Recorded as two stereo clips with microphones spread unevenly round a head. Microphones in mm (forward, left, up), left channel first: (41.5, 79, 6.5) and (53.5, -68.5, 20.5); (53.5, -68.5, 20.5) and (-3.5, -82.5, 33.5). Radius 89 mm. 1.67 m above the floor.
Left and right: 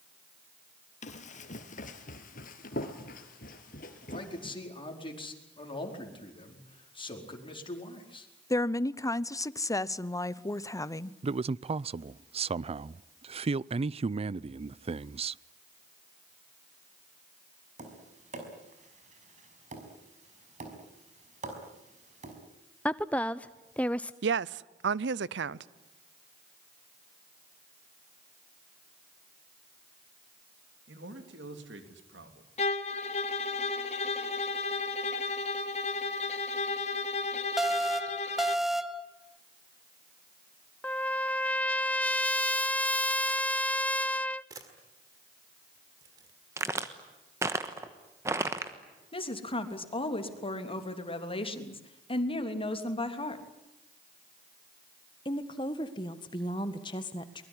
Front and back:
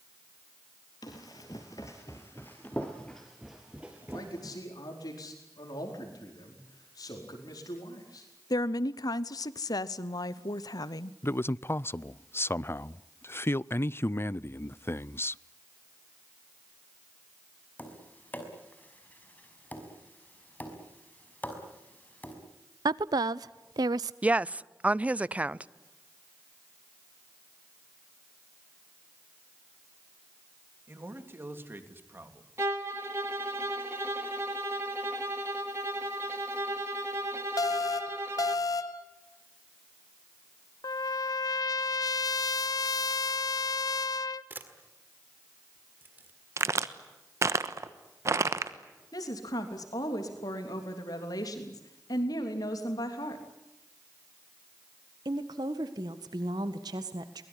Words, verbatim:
If I could see objects unaltered through them, so could Mister Wise. There are many kinds of success in life worth having. But it was impossible, somehow, to feel any humanity in the things. Up above, there was... Yes, on his account. In order to illustrate this problem, Missus Crump is always poring over the revelations and nearly knows them by heart. In the clover fields beyond the chestnut tree,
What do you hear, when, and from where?
1.0 s running footsteps: 65° left, 2.5 m; by 4.6 s 140° left, 3 m
4.0 s a man speaking: 40° left, 4.5 m
8.5 s a woman speaking: 25° left, 0.8 m
11.2 s a man speaking: 40° right, 0.6 m
17.8 s tapping: 50° right, 5.5 m
22.9 s a woman speaking: straight behind, 0.6 m
24.2 s a woman speaking: 95° right, 0.6 m
30.9 s a man speaking: 115° right, 3 m
32.6 s a violin: 145° left, 1.3 m
37.6 s an alarm: straight ahead, 1.7 m
40.8 s a trumpet: 10° left, 0.6 m
44.5 s a camera shutter: 145° right, 1.7 m
46.6 s a crack: 155° right, 1.1 m
49.1 s a woman speaking: 40° left, 3.5 m
55.2 s a woman speaking: 160° left, 1.7 m